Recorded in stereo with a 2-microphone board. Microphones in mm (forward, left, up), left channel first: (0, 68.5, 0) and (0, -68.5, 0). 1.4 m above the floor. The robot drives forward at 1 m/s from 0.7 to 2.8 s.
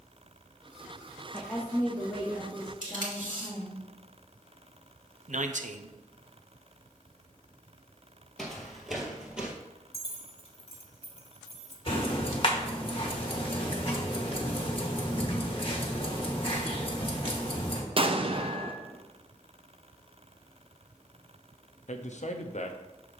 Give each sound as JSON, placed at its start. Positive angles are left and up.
{"t": 1.3, "sound": "a woman speaking", "side_deg": 15, "distance_m": 0.7}
{"t": 2.8, "sound": "tape being pulled", "side_deg": -70, "distance_m": 2.0}
{"t": 5.3, "sound": "a man speaking", "side_deg": -65, "distance_m": 0.5}
{"t": 8.4, "sound": "footsteps", "side_deg": 5, "distance_m": 1.4}
{"t": 9.9, "sound": "keys jangling", "side_deg": 45, "distance_m": 1.4}
{"t": 11.9, "sound": "ticking", "side_deg": 40, "distance_m": 1.3}
{"t": 18.0, "sound": "an explosion", "side_deg": -40, "distance_m": 0.5}
{"t": 21.9, "sound": "a man speaking", "side_deg": 60, "distance_m": 0.8}